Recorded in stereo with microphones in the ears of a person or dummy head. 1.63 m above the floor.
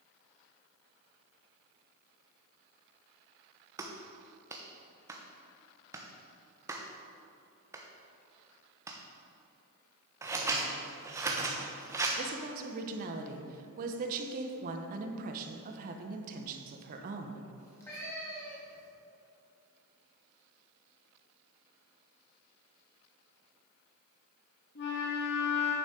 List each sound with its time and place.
3.8 s a clap: 15° right (ahead or behind), 1.0 m
10.2 s scissors: 15° right (ahead or behind), 1.1 m
12.2 s a woman speaking: 45° right (ahead or behind), 1.1 m
17.6 s a cat meowing: 10° left (ahead or behind), 2.5 m
24.8 s a flute: 55° left (ahead or behind), 2 m